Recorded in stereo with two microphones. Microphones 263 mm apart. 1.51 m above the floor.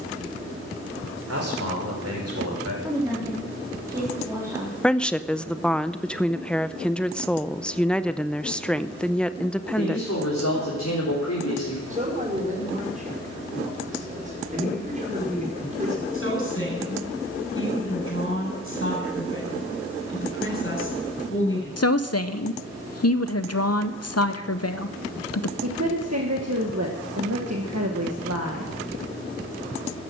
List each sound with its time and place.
1.3 s a man speaking: 65° right (ahead or behind), 7 m; by 2.7 s 70° right (ahead or behind), 7 m
2.8 s a woman speaking: 10° right (ahead or behind), 4 m
4.8 s a woman speaking: 5° left (ahead or behind), 0.6 m
9.8 s a man speaking: 90° left, 4.5 m
11.9 s a man speaking: 30° right (ahead or behind), 5.5 m
16.1 s a woman speaking: 50° left (ahead or behind), 9.5 m
21.8 s a woman speaking: 65° left (ahead or behind), 0.6 m
25.6 s a woman speaking: 70° right (ahead or behind), 1.8 m